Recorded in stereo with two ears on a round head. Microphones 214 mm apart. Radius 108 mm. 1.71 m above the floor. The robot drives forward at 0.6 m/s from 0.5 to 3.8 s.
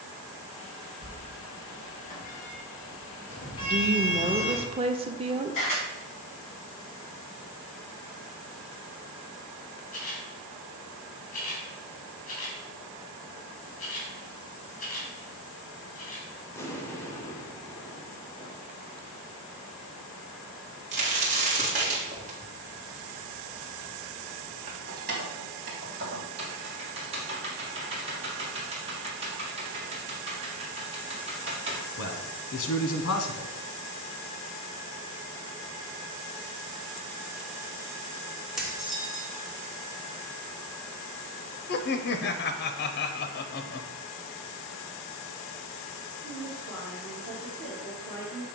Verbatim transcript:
Do you know this place of the oak? Well, this route is impossible.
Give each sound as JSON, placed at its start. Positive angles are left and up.
{"t": 1.0, "sound": "a sliding door", "side_deg": 60, "distance_m": 1.0}
{"t": 3.6, "sound": "a woman speaking", "side_deg": -20, "distance_m": 0.6}
{"t": 5.5, "sound": "a camera shutter", "side_deg": 30, "distance_m": 3.0}
{"t": 9.9, "sound": "a camera shutter", "side_deg": 35, "distance_m": 2.0}
{"t": 16.6, "sound": "an explosion", "side_deg": 10, "distance_m": 1.0}
{"t": 20.9, "sound": "a crack", "side_deg": -35, "distance_m": 1.7}
{"t": 24.9, "sound": "keys jangling", "side_deg": -40, "distance_m": 2.0}
{"t": 26.4, "sound": "typing on a keyboard", "side_deg": -25, "distance_m": 1.7}
{"t": 32.0, "sound": "a man speaking", "side_deg": 60, "distance_m": 0.8}
{"t": 38.6, "sound": "dishes clattering", "side_deg": 0, "distance_m": 1.5}
{"t": 41.7, "sound": "laughter", "side_deg": 45, "distance_m": 0.7}
{"t": 46.2, "sound": "a woman speaking", "side_deg": 10, "distance_m": 3.0}